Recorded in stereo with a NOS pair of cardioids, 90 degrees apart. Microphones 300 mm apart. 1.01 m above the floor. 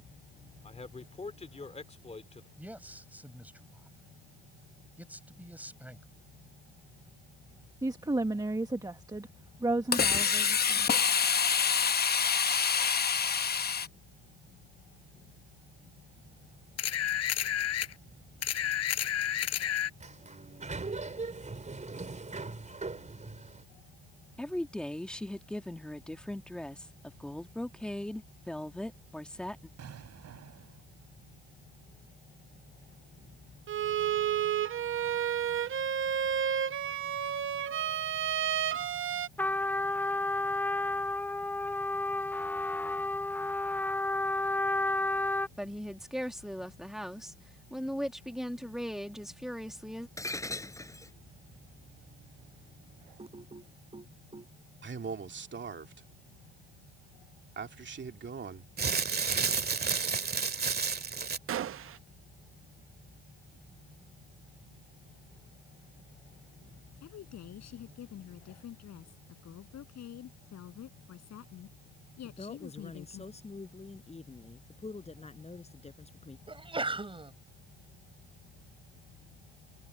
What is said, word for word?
I have reported your exploit to... Yes, said Mister Rock. It's to be a spanker. These preliminaries adjusted, Rose and Oliver... Every day she had given her a different dress of gold brocade, velvet, or satin. But he had scarcely left the house when the witch began to rage as furiously as... I am almost starved. After she had gone... Every day she had given her a different dress of gold brocade, velvet, or satin. Yet the belt she was, was running so smoothly and evenly, the poodle did not notice the difference between...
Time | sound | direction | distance
0.6 | a man speaking | 25° left | ?
2.6 | a man speaking | 5° right | ?
7.8 | a woman speaking | 15° right | ?
9.9 | a hiss | 35° left | ?
16.8 | a camera shutter | 65° left | ?
20.0 | a sliding door | 25° right | ?
24.4 | a woman speaking | 5° left | ?
29.8 | an explosion | 65° right | ?
33.7 | a violin | 45° right | ?
39.4 | a trumpet | 5° left | ?
45.6 | a woman speaking | straight ahead | ?
50.2 | breaking glass | 10° left | ?
53.2 | typing on a keyboard | 20° right | ?
54.8 | a man speaking | 40° right | ?
58.8 | crumpling | 35° right | ?
61.5 | a gunshot | 50° right | ?
67.0 | a woman speaking | 65° left | ?
72.2 | a woman speaking | 25° left | ?
76.5 | a sneeze | 20° right | ?